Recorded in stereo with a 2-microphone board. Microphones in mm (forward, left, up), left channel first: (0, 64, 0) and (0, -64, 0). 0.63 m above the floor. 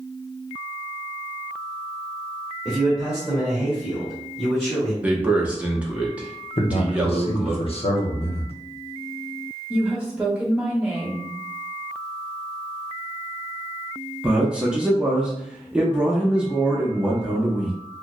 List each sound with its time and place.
2.6 s a man speaking: 5° right (ahead or behind), 1.6 m; by 4.9 s 5° left (ahead or behind), 2.5 m
5.0 s a man speaking: 10° right (ahead or behind), 0.7 m
6.6 s a man speaking: 50° left (ahead or behind), 0.9 m
9.7 s a woman speaking: 10° right (ahead or behind), 1.2 m
14.2 s a man speaking: 10° right (ahead or behind), 0.6 m